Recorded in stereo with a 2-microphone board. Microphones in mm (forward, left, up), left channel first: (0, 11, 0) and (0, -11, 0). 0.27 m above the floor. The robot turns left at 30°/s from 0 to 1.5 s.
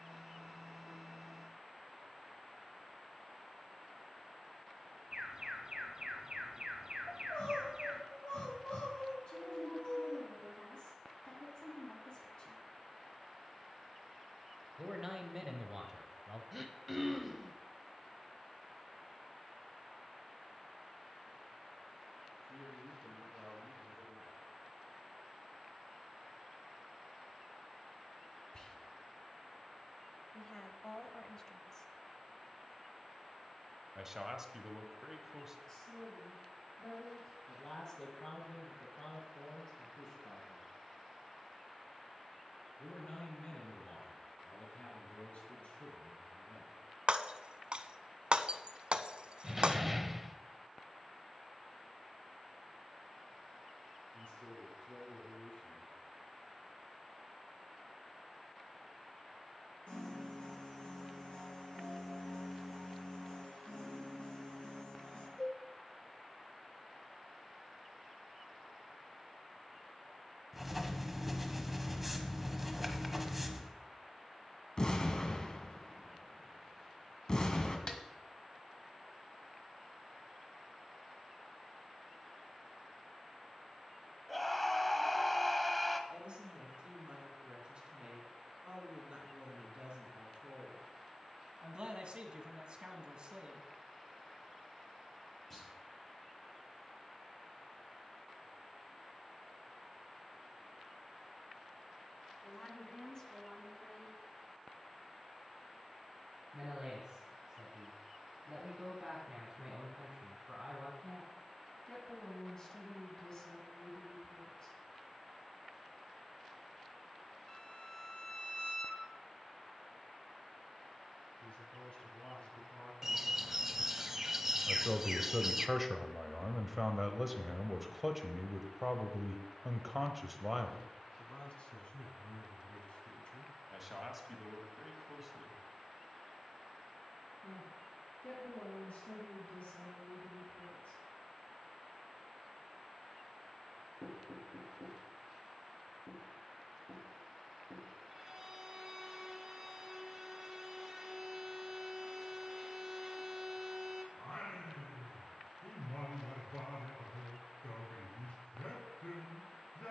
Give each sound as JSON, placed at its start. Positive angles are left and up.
{"t": 5.1, "sound": "an alarm", "side_deg": -40, "distance_m": 1.6}
{"t": 7.1, "sound": "crying", "side_deg": 75, "distance_m": 5.0}
{"t": 9.3, "sound": "a woman speaking", "side_deg": 55, "distance_m": 2.5}
{"t": 14.8, "sound": "a man speaking", "side_deg": -20, "distance_m": 1.2}
{"t": 16.5, "sound": "throat clearing", "side_deg": 0, "distance_m": 1.2}
{"t": 22.4, "sound": "a man speaking", "side_deg": -5, "distance_m": 5.0}
{"t": 28.5, "sound": "whispering", "side_deg": 35, "distance_m": 2.0}
{"t": 30.3, "sound": "a woman speaking", "side_deg": 25, "distance_m": 1.0}
{"t": 34.0, "sound": "a man speaking", "side_deg": -15, "distance_m": 1.2}
{"t": 35.7, "sound": "a woman speaking", "side_deg": 25, "distance_m": 5.5}
{"t": 37.5, "sound": "a man speaking", "side_deg": 40, "distance_m": 2.0}
{"t": 42.8, "sound": "a man speaking", "side_deg": 75, "distance_m": 4.0}
{"t": 47.1, "sound": "breaking glass", "side_deg": -55, "distance_m": 0.6}
{"t": 49.4, "sound": "a door slam", "side_deg": -5, "distance_m": 0.6}
{"t": 54.1, "sound": "a man speaking", "side_deg": 75, "distance_m": 5.0}
{"t": 59.9, "sound": "a piano", "side_deg": 75, "distance_m": 5.5}
{"t": 65.4, "sound": "a cowbell", "side_deg": 50, "distance_m": 4.0}
{"t": 70.5, "sound": "writing", "side_deg": -5, "distance_m": 1.1}
{"t": 74.8, "sound": "an explosion", "side_deg": 35, "distance_m": 1.5}
{"t": 77.9, "sound": "a snare drum", "side_deg": 40, "distance_m": 1.3}
{"t": 84.3, "sound": "a scream", "side_deg": 10, "distance_m": 1.2}
{"t": 86.1, "sound": "a woman speaking", "side_deg": -50, "distance_m": 3.5}
{"t": 91.6, "sound": "a man speaking", "side_deg": -50, "distance_m": 1.8}
{"t": 95.5, "sound": "a clunk", "side_deg": 10, "distance_m": 5.5}
{"t": 102.4, "sound": "a woman speaking", "side_deg": 35, "distance_m": 2.5}
{"t": 106.5, "sound": "a man speaking", "side_deg": -35, "distance_m": 2.5}
{"t": 111.0, "sound": "a woman speaking", "side_deg": 30, "distance_m": 2.5}
{"t": 117.5, "sound": "a violin", "side_deg": 25, "distance_m": 1.4}
{"t": 121.4, "sound": "a man speaking", "side_deg": 65, "distance_m": 3.0}
{"t": 123.0, "sound": "a bird", "side_deg": -15, "distance_m": 0.7}
{"t": 124.7, "sound": "a man speaking", "side_deg": -5, "distance_m": 0.9}
{"t": 131.2, "sound": "a man speaking", "side_deg": 60, "distance_m": 2.0}
{"t": 133.7, "sound": "a man speaking", "side_deg": -5, "distance_m": 1.7}
{"t": 137.4, "sound": "a woman speaking", "side_deg": 75, "distance_m": 4.0}
{"t": 144.0, "sound": "knocking", "side_deg": -5, "distance_m": 4.5}
{"t": 148.1, "sound": "a violin", "side_deg": -20, "distance_m": 1.7}
{"t": 154.1, "sound": "singing", "side_deg": 70, "distance_m": 2.5}